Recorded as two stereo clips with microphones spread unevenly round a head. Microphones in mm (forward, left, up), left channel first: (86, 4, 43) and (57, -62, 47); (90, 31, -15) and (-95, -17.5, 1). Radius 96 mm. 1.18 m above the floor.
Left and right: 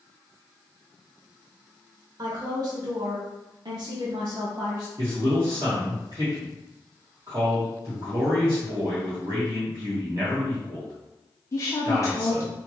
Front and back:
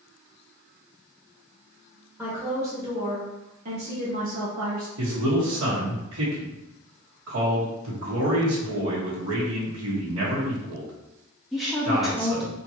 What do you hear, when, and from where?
2.2 s a woman speaking: 75° right, 1.5 m; by 4.9 s 175° right, 1.3 m
5.0 s a man speaking: straight behind, 1.7 m
11.5 s a woman speaking: 100° left, 0.6 m